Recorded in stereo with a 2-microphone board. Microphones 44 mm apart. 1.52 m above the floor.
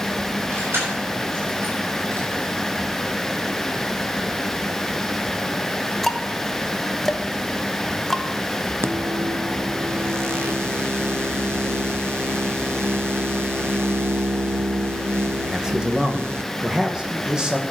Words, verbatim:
Too long. Perhaps this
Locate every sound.
0.5 s keys jangling: 65° right (ahead or behind), 7 m
6.0 s ticking: 5° left (ahead or behind), 0.8 m
8.8 s a microwave: 65° right (ahead or behind), 0.6 m
15.4 s a man speaking: 15° right (ahead or behind), 1.8 m